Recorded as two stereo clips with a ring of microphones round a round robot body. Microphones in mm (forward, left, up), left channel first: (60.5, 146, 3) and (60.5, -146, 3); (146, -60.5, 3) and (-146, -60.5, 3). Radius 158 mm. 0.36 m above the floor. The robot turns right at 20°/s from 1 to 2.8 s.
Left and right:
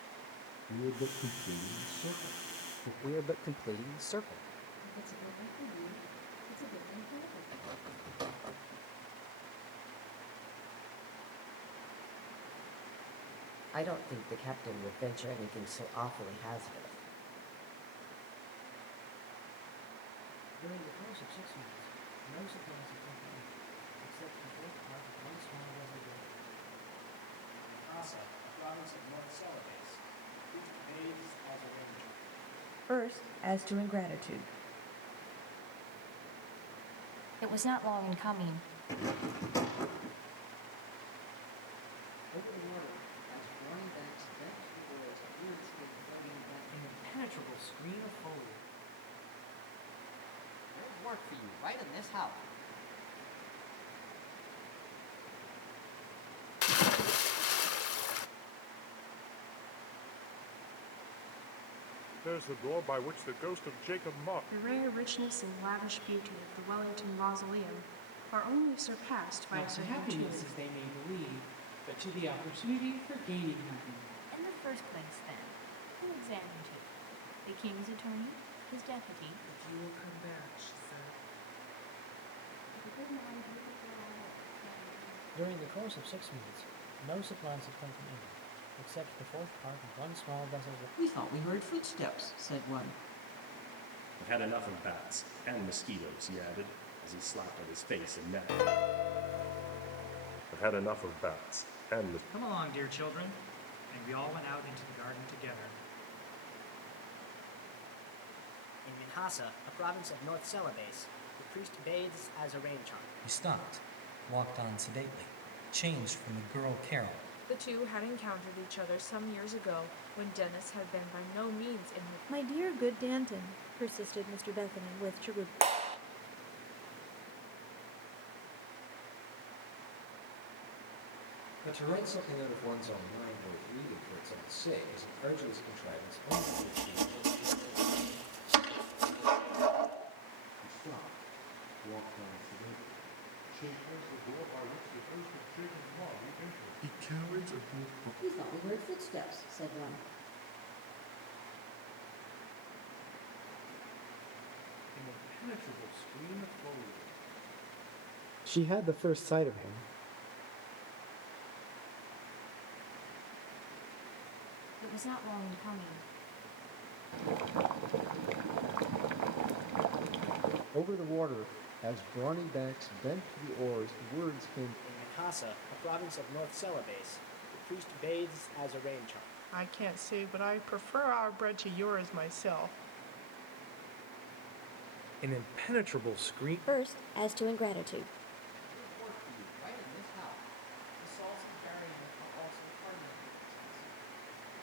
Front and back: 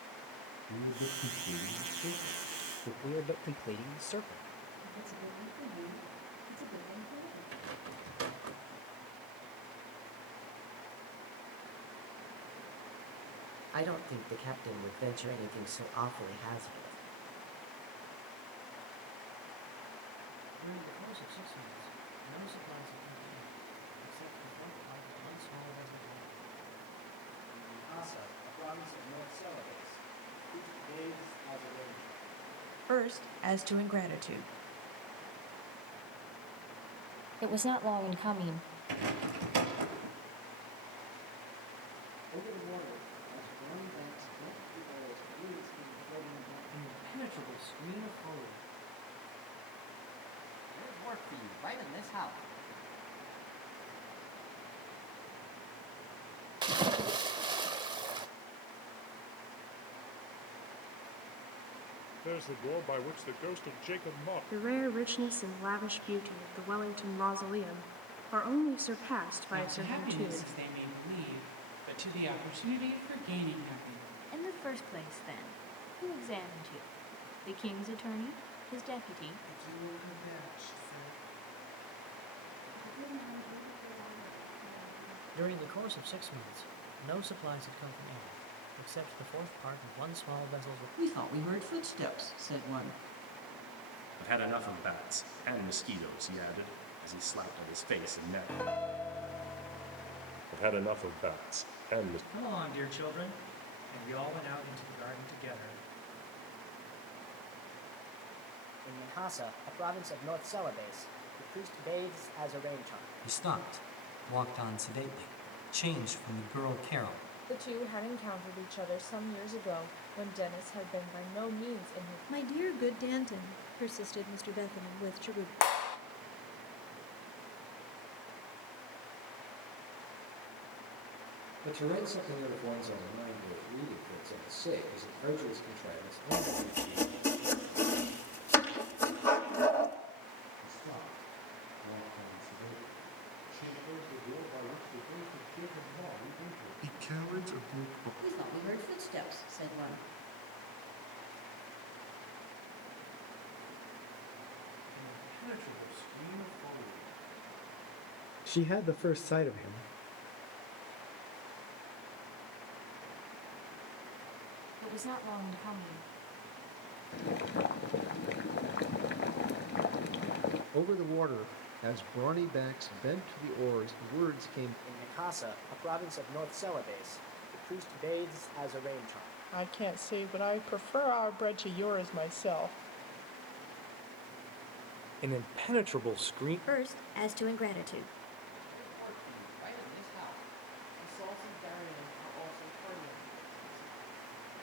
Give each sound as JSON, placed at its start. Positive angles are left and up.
{"t": 0.7, "sound": "a man speaking", "azimuth_deg": 45, "distance_m": 5.0}
{"t": 3.0, "sound": "a man speaking", "azimuth_deg": 30, "distance_m": 0.9}
{"t": 4.8, "sound": "a woman speaking", "azimuth_deg": 130, "distance_m": 9.5}
{"t": 7.5, "sound": "a rattle", "azimuth_deg": -165, "distance_m": 1.8}
{"t": 13.7, "sound": "a woman speaking", "azimuth_deg": 180, "distance_m": 1.9}
{"t": 20.6, "sound": "a man speaking", "azimuth_deg": 150, "distance_m": 5.0}
{"t": 27.5, "sound": "a man speaking", "azimuth_deg": 70, "distance_m": 8.5}
{"t": 32.9, "sound": "a woman speaking", "azimuth_deg": -175, "distance_m": 1.4}
{"t": 37.4, "sound": "a woman speaking", "azimuth_deg": -110, "distance_m": 2.0}
{"t": 38.9, "sound": "a rattle", "azimuth_deg": 170, "distance_m": 4.5}
{"t": 42.3, "sound": "a man speaking", "azimuth_deg": 110, "distance_m": 8.0}
{"t": 46.7, "sound": "a man speaking", "azimuth_deg": 105, "distance_m": 4.5}
{"t": 50.7, "sound": "a man speaking", "azimuth_deg": 85, "distance_m": 3.0}
{"t": 56.6, "sound": "a splash", "azimuth_deg": 110, "distance_m": 0.7}
{"t": 62.2, "sound": "a man speaking", "azimuth_deg": 20, "distance_m": 0.9}
{"t": 64.5, "sound": "a woman speaking", "azimuth_deg": -95, "distance_m": 4.5}
{"t": 69.5, "sound": "a woman speaking", "azimuth_deg": 175, "distance_m": 8.5}
{"t": 74.3, "sound": "a woman speaking", "azimuth_deg": -85, "distance_m": 3.0}
{"t": 79.5, "sound": "a woman speaking", "azimuth_deg": 50, "distance_m": 4.5}
{"t": 82.8, "sound": "a woman speaking", "azimuth_deg": 125, "distance_m": 4.5}
{"t": 85.3, "sound": "a man speaking", "azimuth_deg": -160, "distance_m": 1.6}
{"t": 91.0, "sound": "a woman speaking", "azimuth_deg": 130, "distance_m": 3.0}
{"t": 94.2, "sound": "a man speaking", "azimuth_deg": -160, "distance_m": 4.5}
{"t": 98.5, "sound": "a piano", "azimuth_deg": 85, "distance_m": 0.5}
{"t": 100.5, "sound": "a man speaking", "azimuth_deg": 160, "distance_m": 1.4}
{"t": 102.3, "sound": "a man speaking", "azimuth_deg": 60, "distance_m": 4.5}
{"t": 108.8, "sound": "a man speaking", "azimuth_deg": 105, "distance_m": 1.3}
{"t": 113.2, "sound": "a man speaking", "azimuth_deg": -30, "distance_m": 3.0}
{"t": 117.5, "sound": "a woman speaking", "azimuth_deg": 75, "distance_m": 1.1}
{"t": 122.3, "sound": "a woman speaking", "azimuth_deg": -10, "distance_m": 1.2}
{"t": 125.6, "sound": "a clap", "azimuth_deg": -20, "distance_m": 1.8}
{"t": 131.6, "sound": "a man speaking", "azimuth_deg": 115, "distance_m": 8.0}
{"t": 136.3, "sound": "chopping", "azimuth_deg": -80, "distance_m": 5.0}
{"t": 140.6, "sound": "a man speaking", "azimuth_deg": 160, "distance_m": 7.0}
{"t": 143.8, "sound": "a man speaking", "azimuth_deg": 105, "distance_m": 5.5}
{"t": 146.8, "sound": "a man speaking", "azimuth_deg": -145, "distance_m": 4.5}
{"t": 148.2, "sound": "a woman speaking", "azimuth_deg": 170, "distance_m": 8.5}
{"t": 154.9, "sound": "a man speaking", "azimuth_deg": 155, "distance_m": 7.0}
{"t": 158.5, "sound": "a man speaking", "azimuth_deg": -30, "distance_m": 1.0}
{"t": 164.8, "sound": "a woman speaking", "azimuth_deg": 135, "distance_m": 2.5}
{"t": 167.1, "sound": "boiling", "azimuth_deg": -60, "distance_m": 0.9}
{"t": 170.7, "sound": "a man speaking", "azimuth_deg": -165, "distance_m": 1.2}
{"t": 174.8, "sound": "a man speaking", "azimuth_deg": 115, "distance_m": 1.4}
{"t": 179.5, "sound": "a woman speaking", "azimuth_deg": -70, "distance_m": 1.4}
{"t": 185.2, "sound": "a man speaking", "azimuth_deg": -125, "distance_m": 1.1}
{"t": 186.7, "sound": "a woman speaking", "azimuth_deg": 25, "distance_m": 1.1}
{"t": 188.7, "sound": "a man speaking", "azimuth_deg": 155, "distance_m": 6.0}
{"t": 191.0, "sound": "a woman speaking", "azimuth_deg": 85, "distance_m": 6.5}